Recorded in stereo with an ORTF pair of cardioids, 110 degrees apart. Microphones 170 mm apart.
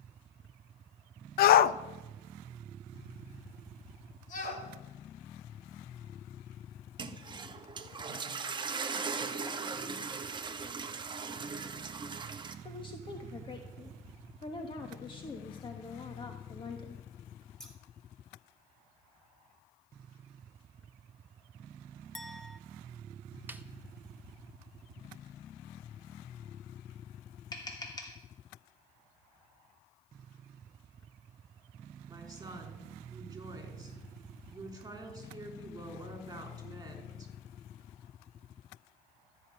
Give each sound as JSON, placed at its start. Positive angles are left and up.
{"t": 1.4, "sound": "a shout", "azimuth_deg": 70, "distance_m": 0.5}
{"t": 7.0, "sound": "a toilet flushing", "azimuth_deg": -30, "distance_m": 1.0}
{"t": 12.7, "sound": "a woman speaking", "azimuth_deg": 30, "distance_m": 1.4}
{"t": 17.6, "sound": "scissors", "azimuth_deg": 5, "distance_m": 2.5}
{"t": 22.1, "sound": "a clink", "azimuth_deg": 0, "distance_m": 0.8}
{"t": 23.5, "sound": "a snare drum", "azimuth_deg": -10, "distance_m": 0.8}
{"t": 27.5, "sound": "tapping", "azimuth_deg": 25, "distance_m": 2.5}
{"t": 32.1, "sound": "a woman speaking", "azimuth_deg": -20, "distance_m": 3.5}